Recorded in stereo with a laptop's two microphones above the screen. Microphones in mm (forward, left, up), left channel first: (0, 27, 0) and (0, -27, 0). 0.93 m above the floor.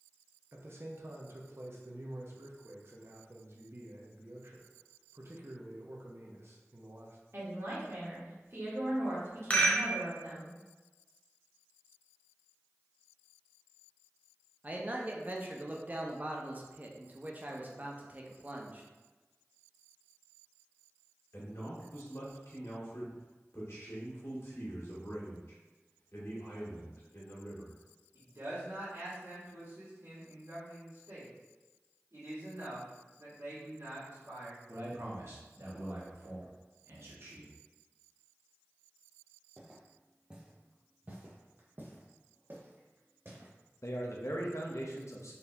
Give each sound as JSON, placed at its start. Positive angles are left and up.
{"t": 0.5, "sound": "a man speaking", "side_deg": -55, "distance_m": 0.9}
{"t": 7.3, "sound": "a woman speaking", "side_deg": -55, "distance_m": 1.3}
{"t": 9.5, "sound": "a rattle", "side_deg": 25, "distance_m": 0.7}
{"t": 14.6, "sound": "a man speaking", "side_deg": -35, "distance_m": 0.5}
{"t": 21.3, "sound": "a man speaking", "side_deg": 60, "distance_m": 2.0}
{"t": 28.1, "sound": "a man speaking", "side_deg": -70, "distance_m": 1.7}
{"t": 34.7, "sound": "a man speaking", "side_deg": -60, "distance_m": 1.3}
{"t": 39.6, "sound": "footsteps", "side_deg": 5, "distance_m": 1.0}
{"t": 43.8, "sound": "a man speaking", "side_deg": 65, "distance_m": 0.7}